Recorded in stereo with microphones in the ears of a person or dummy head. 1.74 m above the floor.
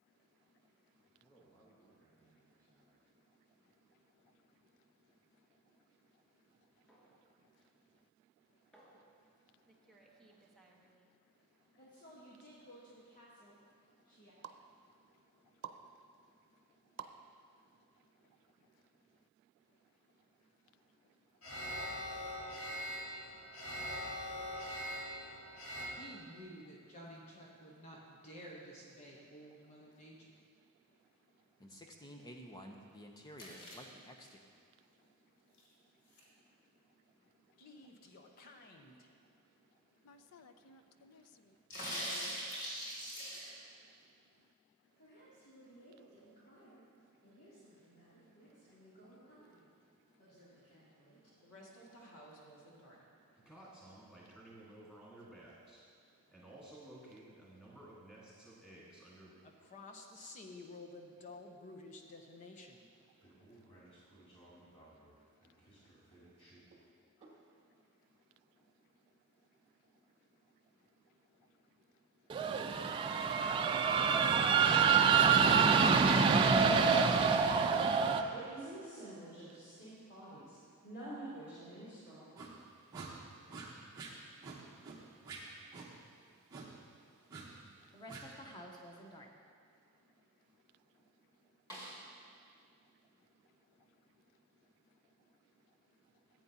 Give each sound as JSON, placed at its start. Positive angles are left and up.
{"t": 1.1, "sound": "a man speaking", "side_deg": 15, "distance_m": 1.0}
{"t": 6.9, "sound": "a clink", "side_deg": 10, "distance_m": 1.9}
{"t": 9.7, "sound": "a woman speaking", "side_deg": 0, "distance_m": 1.4}
{"t": 11.8, "sound": "a woman speaking", "side_deg": 45, "distance_m": 1.4}
{"t": 14.4, "sound": "a pop", "side_deg": -75, "distance_m": 0.6}
{"t": 21.4, "sound": "an alarm", "side_deg": 85, "distance_m": 3.5}
{"t": 26.0, "sound": "a woman speaking", "side_deg": 35, "distance_m": 1.2}
{"t": 31.6, "sound": "a man speaking", "side_deg": 20, "distance_m": 0.7}
{"t": 33.4, "sound": "chewing", "side_deg": 70, "distance_m": 2.0}
{"t": 37.6, "sound": "a man speaking", "side_deg": 50, "distance_m": 0.9}
{"t": 40.0, "sound": "a woman speaking", "side_deg": 75, "distance_m": 0.6}
{"t": 41.7, "sound": "a crack", "side_deg": 65, "distance_m": 3.5}
{"t": 45.0, "sound": "a woman speaking", "side_deg": 50, "distance_m": 3.0}
{"t": 51.4, "sound": "a woman speaking", "side_deg": 75, "distance_m": 2.0}
{"t": 53.4, "sound": "a man speaking", "side_deg": 10, "distance_m": 1.7}
{"t": 59.4, "sound": "a woman speaking", "side_deg": 40, "distance_m": 0.8}
{"t": 63.2, "sound": "a man speaking", "side_deg": 30, "distance_m": 3.5}
{"t": 66.7, "sound": "dishes clattering", "side_deg": -35, "distance_m": 2.0}
{"t": 72.3, "sound": "a scream", "side_deg": -30, "distance_m": 0.7}
{"t": 78.3, "sound": "a woman speaking", "side_deg": 50, "distance_m": 3.0}
{"t": 82.4, "sound": "a whoosh", "side_deg": -20, "distance_m": 0.9}
{"t": 87.9, "sound": "a woman speaking", "side_deg": 20, "distance_m": 0.9}
{"t": 91.7, "sound": "a snare drum", "side_deg": 20, "distance_m": 1.7}